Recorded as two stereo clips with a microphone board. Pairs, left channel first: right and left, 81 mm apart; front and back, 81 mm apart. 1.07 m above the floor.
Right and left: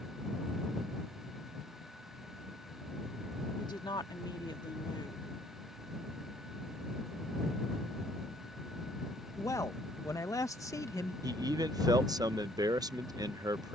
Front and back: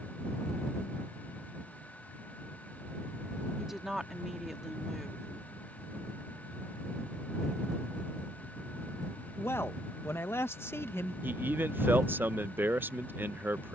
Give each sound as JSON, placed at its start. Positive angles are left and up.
{"t": 3.6, "sound": "a woman speaking", "azimuth_deg": -95}
{"t": 9.4, "sound": "a man speaking", "azimuth_deg": -55}
{"t": 11.2, "sound": "a man speaking", "azimuth_deg": 115}